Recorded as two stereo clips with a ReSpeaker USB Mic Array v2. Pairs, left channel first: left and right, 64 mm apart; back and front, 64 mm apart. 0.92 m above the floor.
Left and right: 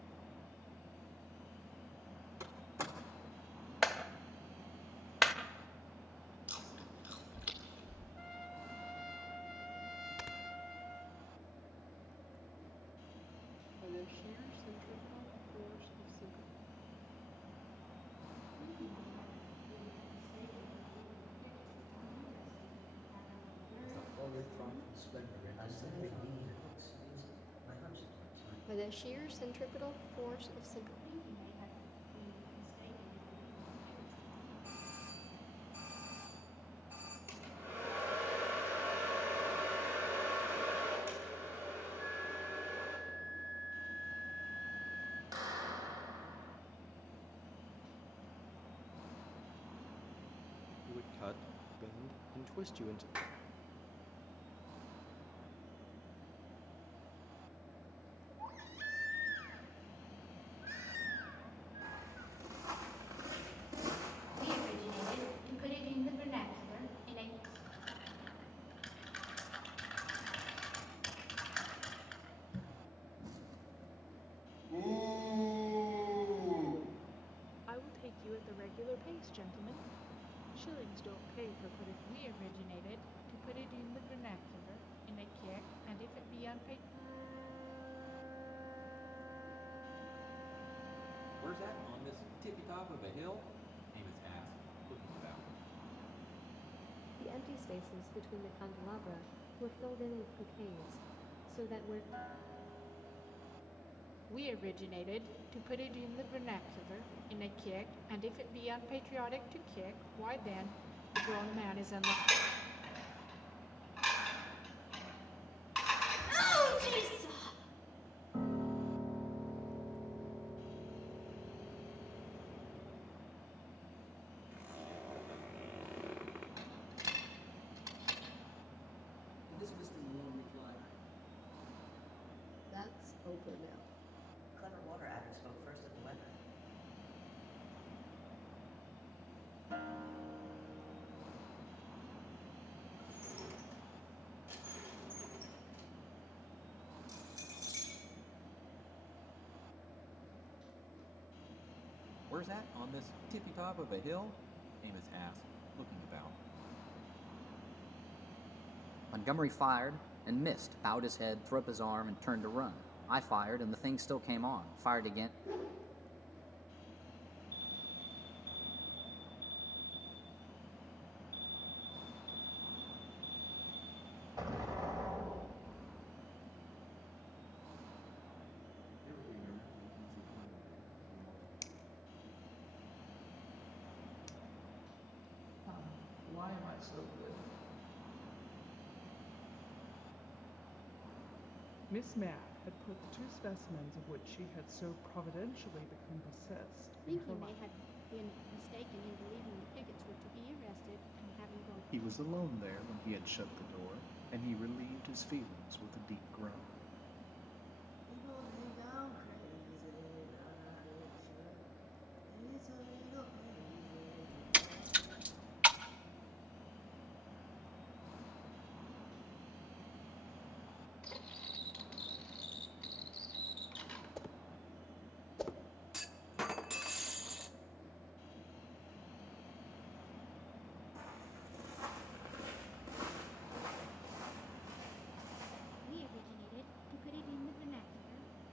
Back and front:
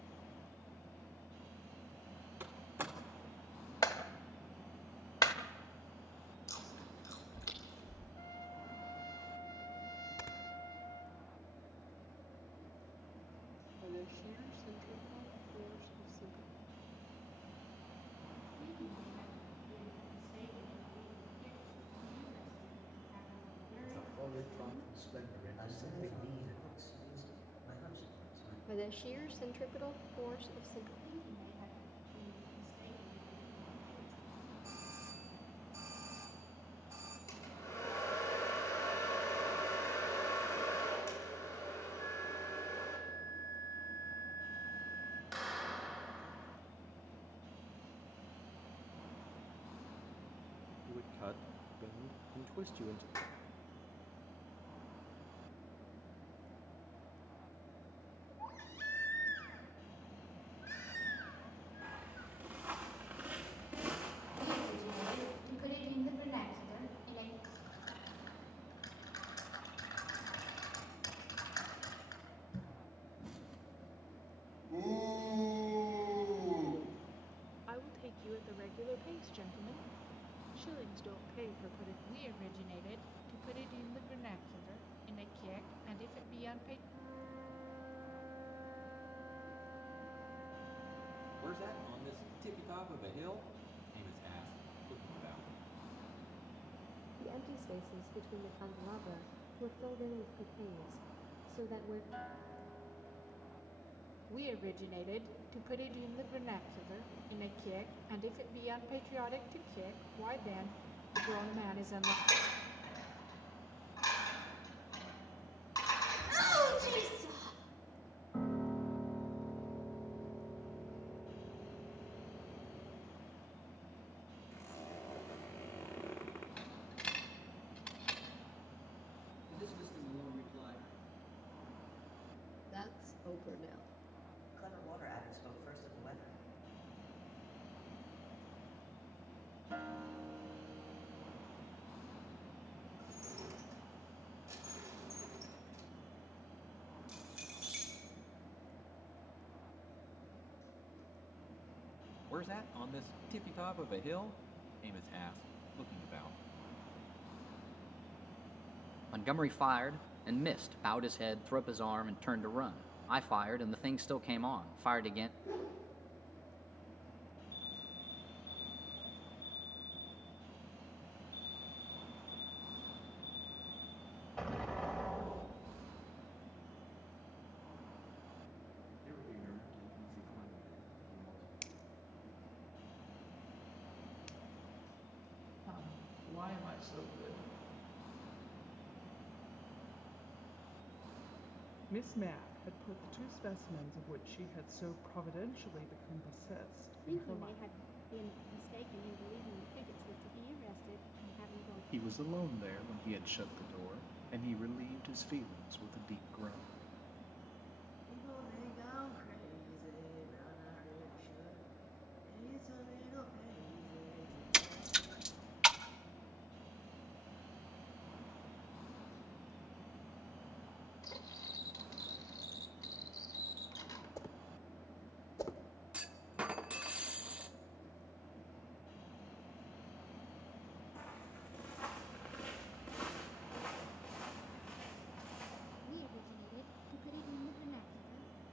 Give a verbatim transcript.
Olha, Cheers, Central Park, Forest, Mississippi. Are the shears centripetal force of centripetal? He would cut, bend, and twist you into refrigerate and put it in the vernacular in a I will take you at the regular pace, gentlemen. Shillings don't pay for putting. We originated to put it in the vernacular in a kick, and if it be unpaid. Where's that on this tippy top of a hill? Amos asked, looking about. The empty spaces between the candelabra were filled in with bouquets, so that where we originated to put it in the vernacular in a kick, and if it be unpatriotic to kick, why then the grown man is unlucky. To this Mister Malone replied, "That's over now." Clever water adder spoke first of the weather. Where's that on this tippy top of a hill? Amos asked, looking about. Montgomery fired and missed, bowed his head, threw up his arm, and turned to run. I fired, and the thing still came on. Fired again. Never be nervous and easy going with him, he always. Huh, why am I so good? Miss Mack had put the two specimens of which she had so providentially become possessed. I think he may have been mistaken in believing the pickets were to be arrested and having grown. He was alone there when he had shut the door, and he relieved his feelings with a deep groan. People may go crazy, but not really should. It's a little crazy. We originated to put it in the vernacular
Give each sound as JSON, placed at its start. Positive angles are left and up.
{"t": 2.4, "sound": "a door slam", "azimuth_deg": -50, "distance_m": 2.0}
{"t": 3.8, "sound": "a clap", "azimuth_deg": 180, "distance_m": 1.2}
{"t": 6.5, "sound": "chewing", "azimuth_deg": -155, "distance_m": 3.0}
{"t": 8.2, "sound": "a trumpet", "azimuth_deg": 180, "distance_m": 0.8}
{"t": 10.2, "sound": "snoring", "azimuth_deg": 180, "distance_m": 1.0}
{"t": 13.8, "sound": "a woman speaking", "azimuth_deg": -30, "distance_m": 1.4}
{"t": 18.6, "sound": "a woman speaking", "azimuth_deg": -85, "distance_m": 6.5}
{"t": 23.8, "sound": "a man speaking", "azimuth_deg": -65, "distance_m": 3.0}
{"t": 25.6, "sound": "a man speaking", "azimuth_deg": -145, "distance_m": 6.5}
{"t": 28.7, "sound": "a woman speaking", "azimuth_deg": 175, "distance_m": 0.9}
{"t": 31.0, "sound": "a woman speaking", "azimuth_deg": -40, "distance_m": 4.5}
{"t": 34.6, "sound": "a doorbell", "azimuth_deg": -30, "distance_m": 3.0}
{"t": 37.3, "sound": "a hair dryer", "azimuth_deg": -145, "distance_m": 5.0}
{"t": 42.0, "sound": "a flute", "azimuth_deg": -165, "distance_m": 1.6}
{"t": 45.3, "sound": "a clap", "azimuth_deg": -90, "distance_m": 2.5}
{"t": 50.9, "sound": "a man speaking", "azimuth_deg": -15, "distance_m": 0.6}
{"t": 53.1, "sound": "a clap", "azimuth_deg": -160, "distance_m": 1.2}
{"t": 58.4, "sound": "a baby crying", "azimuth_deg": -135, "distance_m": 1.8}
{"t": 61.8, "sound": "footsteps", "azimuth_deg": -60, "distance_m": 6.0}
{"t": 64.3, "sound": "a woman speaking", "azimuth_deg": -160, "distance_m": 7.5}
{"t": 67.4, "sound": "typing on a keyboard", "azimuth_deg": 175, "distance_m": 3.5}
{"t": 73.2, "sound": "an explosion", "azimuth_deg": -80, "distance_m": 1.2}
{"t": 74.7, "sound": "a shout", "azimuth_deg": -40, "distance_m": 4.0}
{"t": 77.7, "sound": "a woman speaking", "azimuth_deg": 40, "distance_m": 0.7}
{"t": 82.1, "sound": "a woman speaking", "azimuth_deg": 105, "distance_m": 0.8}
{"t": 86.9, "sound": "a flute", "azimuth_deg": -55, "distance_m": 3.0}
{"t": 91.4, "sound": "a man speaking", "azimuth_deg": -40, "distance_m": 2.5}
{"t": 97.2, "sound": "a woman speaking", "azimuth_deg": 0, "distance_m": 0.8}
{"t": 102.1, "sound": "a guitar", "azimuth_deg": -90, "distance_m": 5.0}
{"t": 104.3, "sound": "a woman speaking", "azimuth_deg": -15, "distance_m": 1.5}
{"t": 111.2, "sound": "dishes clattering", "azimuth_deg": -170, "distance_m": 6.0}
{"t": 116.2, "sound": "a shout", "azimuth_deg": 15, "distance_m": 1.3}
{"t": 118.3, "sound": "a piano", "azimuth_deg": -115, "distance_m": 3.5}
{"t": 124.5, "sound": "a zipper", "azimuth_deg": -150, "distance_m": 2.0}
{"t": 126.6, "sound": "a dropped coin", "azimuth_deg": -110, "distance_m": 2.5}
{"t": 129.5, "sound": "a man speaking", "azimuth_deg": -70, "distance_m": 9.0}
{"t": 132.7, "sound": "a woman speaking", "azimuth_deg": -105, "distance_m": 1.3}
{"t": 134.5, "sound": "a man speaking", "azimuth_deg": -140, "distance_m": 4.5}
{"t": 139.7, "sound": "a guitar", "azimuth_deg": -45, "distance_m": 1.3}
{"t": 143.0, "sound": "dishes clattering", "azimuth_deg": -35, "distance_m": 2.0}
{"t": 147.1, "sound": "keys jangling", "azimuth_deg": -80, "distance_m": 8.5}
{"t": 152.3, "sound": "a man speaking", "azimuth_deg": -125, "distance_m": 0.9}
{"t": 159.1, "sound": "a man speaking", "azimuth_deg": -70, "distance_m": 0.5}
{"t": 165.4, "sound": "a whoosh", "azimuth_deg": -135, "distance_m": 9.0}
{"t": 167.5, "sound": "an alarm", "azimuth_deg": -145, "distance_m": 7.0}
{"t": 174.4, "sound": "an explosion", "azimuth_deg": -100, "distance_m": 2.5}
{"t": 179.0, "sound": "a man speaking", "azimuth_deg": -80, "distance_m": 7.0}
{"t": 181.6, "sound": "a finger snap", "azimuth_deg": 105, "distance_m": 0.5}
{"t": 185.7, "sound": "a woman speaking", "azimuth_deg": -80, "distance_m": 7.0}
{"t": 191.9, "sound": "a woman speaking", "azimuth_deg": 150, "distance_m": 0.7}
{"t": 197.1, "sound": "a woman speaking", "azimuth_deg": 170, "distance_m": 0.6}
{"t": 201.9, "sound": "a man speaking", "azimuth_deg": -45, "distance_m": 1.0}
{"t": 208.1, "sound": "singing", "azimuth_deg": -110, "distance_m": 3.0}
{"t": 214.3, "sound": "a splash", "azimuth_deg": -60, "distance_m": 0.6}
{"t": 221.0, "sound": "cutlery clinking", "azimuth_deg": 165, "distance_m": 0.7}
{"t": 224.2, "sound": "a whoosh", "azimuth_deg": 170, "distance_m": 0.7}
{"t": 225.9, "sound": "a clunk", "azimuth_deg": -20, "distance_m": 0.7}
{"t": 230.9, "sound": "footsteps", "azimuth_deg": -130, "distance_m": 3.0}
{"t": 235.8, "sound": "a woman speaking", "azimuth_deg": 155, "distance_m": 1.3}